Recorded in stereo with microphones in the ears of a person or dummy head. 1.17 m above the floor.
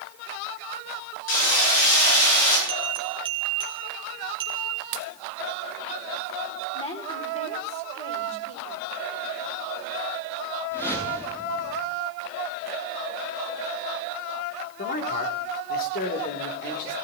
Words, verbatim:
For my part, I stared at them with anxious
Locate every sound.
1.3 s hammering: 85° left, 10 m
2.7 s a bell: 25° right (ahead or behind), 1.7 m
4.9 s a pop: 55° right (ahead or behind), 2 m
6.7 s a woman speaking: 35° left (ahead or behind), 3.5 m
10.7 s a whoosh: 15° left (ahead or behind), 8.5 m
14.8 s a man speaking: 50° left (ahead or behind), 2.5 m